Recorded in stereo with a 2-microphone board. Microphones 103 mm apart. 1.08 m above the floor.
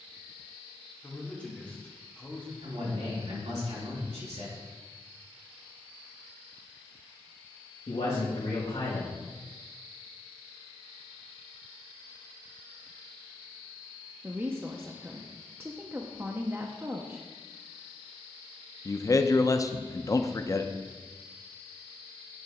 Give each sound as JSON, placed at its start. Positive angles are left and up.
{"t": 1.0, "sound": "a man speaking", "side_deg": 10, "distance_m": 1.7}
{"t": 2.6, "sound": "a man speaking", "side_deg": -75, "distance_m": 3.5}
{"t": 7.9, "sound": "a man speaking", "side_deg": 70, "distance_m": 1.7}
{"t": 14.2, "sound": "a woman speaking", "side_deg": -20, "distance_m": 0.6}
{"t": 18.9, "sound": "a man speaking", "side_deg": 30, "distance_m": 0.5}